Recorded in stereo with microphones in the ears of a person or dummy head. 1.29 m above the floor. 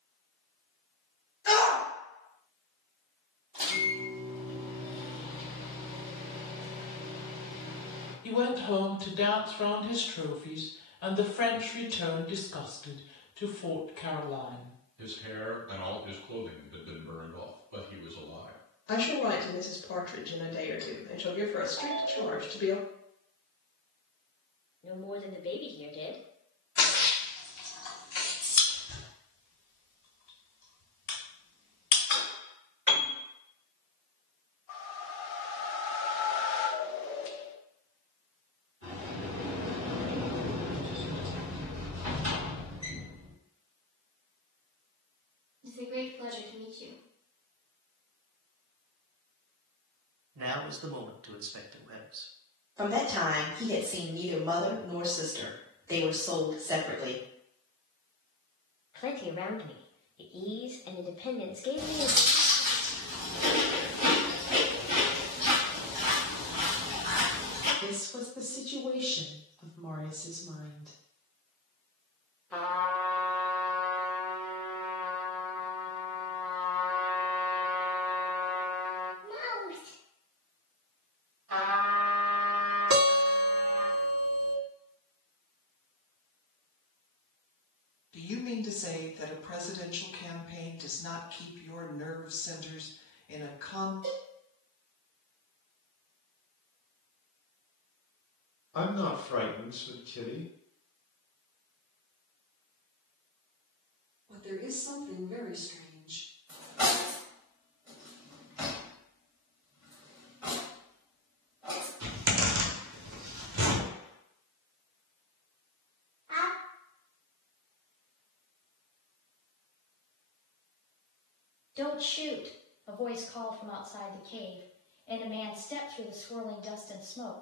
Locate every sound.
1.5 s a shout: 50° left (ahead or behind), 1.1 m
3.5 s a microwave: 30° right (ahead or behind), 1.2 m
8.2 s a woman speaking: 55° left (ahead or behind), 1.1 m
15.0 s a man speaking: 70° right (ahead or behind), 1.1 m
18.9 s a woman speaking: 45° left (ahead or behind), 0.7 m
21.8 s a ringtone: 70° right (ahead or behind), 0.9 m
24.8 s a woman speaking: 30° left (ahead or behind), 0.7 m
26.8 s a splash: 25° left (ahead or behind), 0.6 m
28.4 s a pop: 50° left (ahead or behind), 1.4 m
32.9 s a piano: 20° right (ahead or behind), 1.4 m
34.7 s a whoosh: 60° left (ahead or behind), 0.5 m
38.8 s a sliding door: 30° right (ahead or behind), 1.4 m
45.6 s a woman speaking: 55° right (ahead or behind), 1.1 m
50.4 s a man speaking: 75° right (ahead or behind), 0.5 m
52.8 s a woman speaking: 15° right (ahead or behind), 0.9 m
59.0 s a woman speaking: 25° left (ahead or behind), 0.5 m
61.8 s chewing: 30° right (ahead or behind), 1.3 m
67.8 s a woman speaking: centre (ahead or behind), 0.6 m
72.5 s a trumpet: 5° left (ahead or behind), 0.5 m
79.2 s a child speaking: 5° left (ahead or behind), 0.7 m
81.5 s a trumpet: 65° right (ahead or behind), 1.2 m
82.9 s a guitar: 75° right (ahead or behind), 0.8 m
88.1 s a woman speaking: 65° left (ahead or behind), 0.8 m
94.0 s a cowbell: 40° right (ahead or behind), 1.3 m
98.8 s a man speaking: 70° left (ahead or behind), 1.0 m
104.3 s a woman speaking: 25° right (ahead or behind), 1.1 m
106.5 s cutlery clinking: 10° right (ahead or behind), 1.2 m
112.0 s a zipper: 70° right (ahead or behind), 1.0 m
116.3 s a child speaking: 20° right (ahead or behind), 0.7 m
121.8 s a woman speaking: 15° left (ahead or behind), 0.9 m